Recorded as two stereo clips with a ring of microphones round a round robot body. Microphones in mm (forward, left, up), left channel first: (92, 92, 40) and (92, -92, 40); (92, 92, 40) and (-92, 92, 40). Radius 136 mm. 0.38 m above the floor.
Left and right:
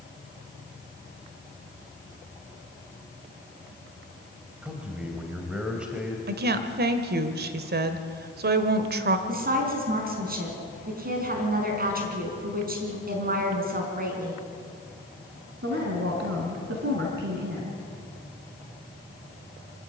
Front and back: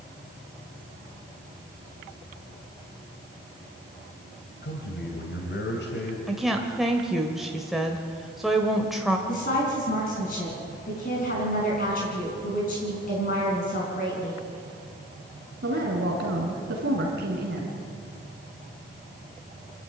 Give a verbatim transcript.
Come to me when your marriage day. I can't thank you, she said, so I won't try. Besides his marksmanship, the kid had another attribute for which he admired himself greatly. The latter walked on, the former peered in.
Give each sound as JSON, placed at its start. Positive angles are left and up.
{"t": 4.6, "sound": "a man speaking", "azimuth_deg": -5, "distance_m": 2.5}
{"t": 6.3, "sound": "a woman speaking", "azimuth_deg": -90, "distance_m": 1.4}
{"t": 9.3, "sound": "a woman speaking", "azimuth_deg": -55, "distance_m": 5.0}
{"t": 15.6, "sound": "a woman speaking", "azimuth_deg": -135, "distance_m": 3.5}